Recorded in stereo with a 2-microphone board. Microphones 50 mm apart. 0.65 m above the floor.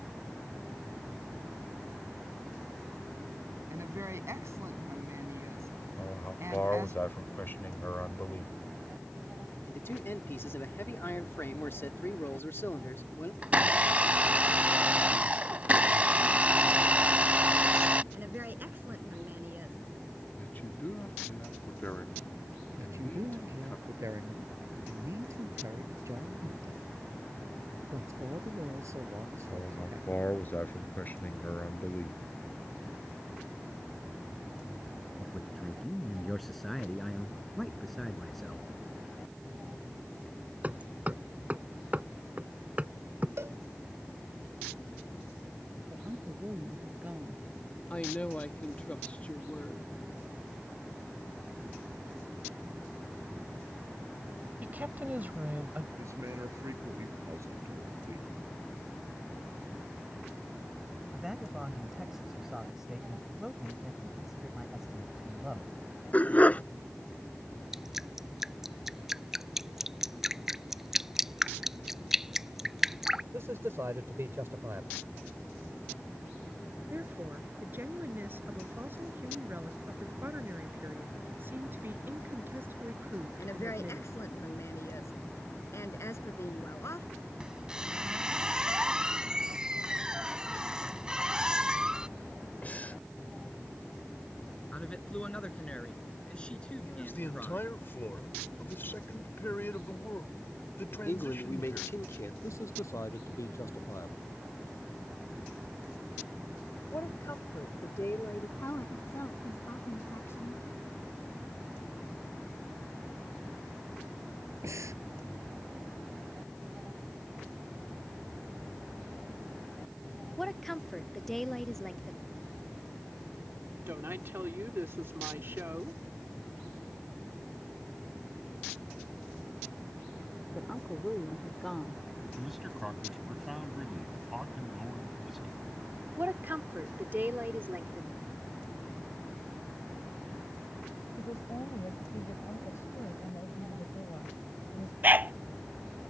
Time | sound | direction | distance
3.7 | a woman speaking | 70° right (ahead or behind) | ?
6.0 | a man speaking | 45° left (ahead or behind) | ?
9.7 | a man speaking | 55° left (ahead or behind) | ?
13.4 | a blender | 30° right (ahead or behind) | ?
18.1 | a woman speaking | 40° right (ahead or behind) | ?
20.4 | a man speaking | 40° left (ahead or behind) | ?
22.8 | a man speaking | 80° right | ?
29.5 | a man speaking | 40° left (ahead or behind) | ?
35.2 | a man speaking | 5° left (ahead or behind) | ?
40.6 | hammering | 30° right (ahead or behind) | ?
43.4 | a cowbell | 70° right (ahead or behind) | ?
45.9 | a woman speaking | 35° right (ahead or behind) | ?
47.9 | a woman speaking | 25° left (ahead or behind) | ?
54.6 | a woman speaking | 35° right (ahead or behind) | ?
56.0 | a man speaking | 85° right | ?
61.1 | a man speaking | 10° right (ahead or behind) | ?
66.1 | a dog barking | 30° left (ahead or behind) | ?
67.7 | dripping | 5° right (ahead or behind) | ?
73.3 | a man speaking | 60° right (ahead or behind) | ?
76.9 | a woman speaking | 45° right (ahead or behind) | ?
83.4 | a woman speaking | 65° left (ahead or behind) | ?
87.4 | a squeak | 15° right (ahead or behind) | ?
92.6 | breathing | 35° left (ahead or behind) | ?
94.7 | a man speaking | 20° left (ahead or behind) | ?
96.9 | a man speaking | 50° left (ahead or behind) | ?
100.9 | a man speaking | 65° left (ahead or behind) | ?
102.4 | a man speaking | 80° left | ?
106.9 | a woman speaking | 65° left (ahead or behind) | ?
108.6 | a woman speaking | 55° left (ahead or behind) | ?
114.6 | breathing | 80° right | ?
120.4 | a woman speaking | 5° left (ahead or behind) | ?
123.9 | a woman speaking | 55° right (ahead or behind) | ?
130.6 | a woman speaking | 5° left (ahead or behind) | ?
132.4 | a man speaking | 5° right (ahead or behind) | ?
136.2 | a woman speaking | 45° right (ahead or behind) | ?
141.2 | a woman speaking | 80° left | ?
145.0 | a dog barking | 40° right (ahead or behind) | ?